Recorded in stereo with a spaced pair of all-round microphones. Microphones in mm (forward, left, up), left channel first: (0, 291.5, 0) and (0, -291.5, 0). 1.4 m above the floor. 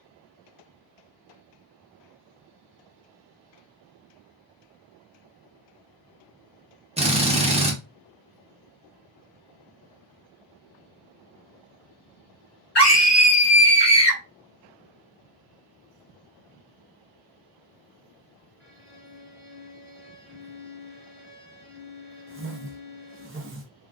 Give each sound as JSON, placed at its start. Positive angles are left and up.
{"t": 7.0, "sound": "a drill", "side_deg": -10, "distance_m": 0.8}
{"t": 12.8, "sound": "a scream", "side_deg": 45, "distance_m": 0.8}
{"t": 18.6, "sound": "a violin", "side_deg": -20, "distance_m": 0.8}
{"t": 22.3, "sound": "a whoosh", "side_deg": -25, "distance_m": 0.6}